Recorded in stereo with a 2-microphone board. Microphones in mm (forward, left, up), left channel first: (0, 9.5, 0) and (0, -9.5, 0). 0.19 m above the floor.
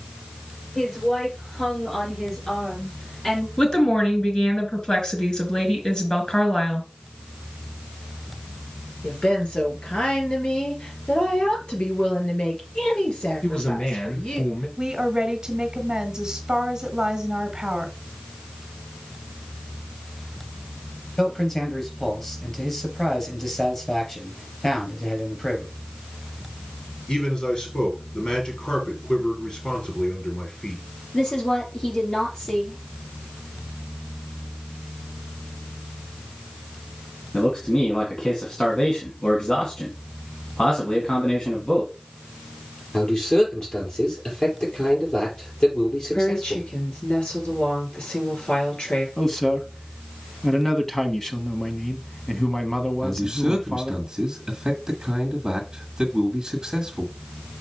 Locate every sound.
0.8 s a woman speaking: 35° left (ahead or behind), 4 m
3.6 s a woman speaking: 35° left (ahead or behind), 3 m
9.0 s a woman speaking: 65° left (ahead or behind), 3 m
13.4 s a man speaking: 60° left (ahead or behind), 3.5 m
14.8 s a woman speaking: 30° right (ahead or behind), 1.8 m
21.2 s a man speaking: 25° left (ahead or behind), 3 m
27.1 s a man speaking: 40° left (ahead or behind), 3.5 m
31.1 s a woman speaking: 45° left (ahead or behind), 4 m
37.3 s a man speaking: 35° left (ahead or behind), 2 m
42.9 s a man speaking: 40° left (ahead or behind), 5 m
46.1 s a woman speaking: 65° left (ahead or behind), 3.5 m
49.2 s a man speaking: 15° left (ahead or behind), 1.1 m
53.0 s a man speaking: 20° right (ahead or behind), 1.7 m